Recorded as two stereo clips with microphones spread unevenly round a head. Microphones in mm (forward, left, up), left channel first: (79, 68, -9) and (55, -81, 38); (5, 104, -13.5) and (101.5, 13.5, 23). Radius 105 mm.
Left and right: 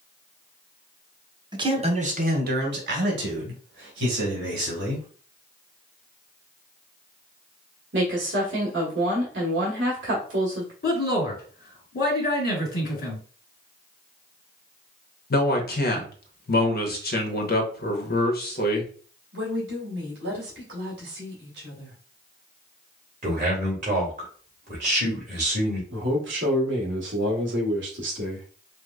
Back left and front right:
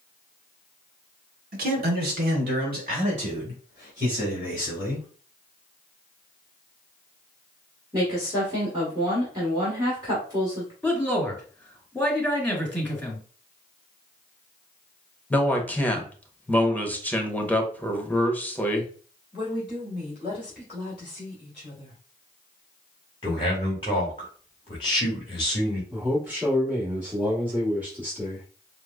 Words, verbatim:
I can't understand Durham's attitude, he said evasively. Make a stuffing of one and one half cupfuls of... Good Lord! Why did I never think of him? No, I can't. Mona's chin went up perversely. When we do meet, let us be glad to see each other. Don't have no talk, but shoot as soon as... The hope shall remain as long as they wish to stay.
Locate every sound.
1.5 s a man speaking: 30° right, 1.2 m; by 5.1 s 135° right, 2.5 m
7.9 s a woman speaking: 120° right, 1.2 m
10.8 s a man speaking: 55° left, 1.7 m
15.3 s a man speaking: 55° left, 1.0 m
19.3 s a woman speaking: 135° right, 2.5 m
23.2 s a man speaking: 155° right, 1.7 m
25.9 s a man speaking: 130° right, 1.1 m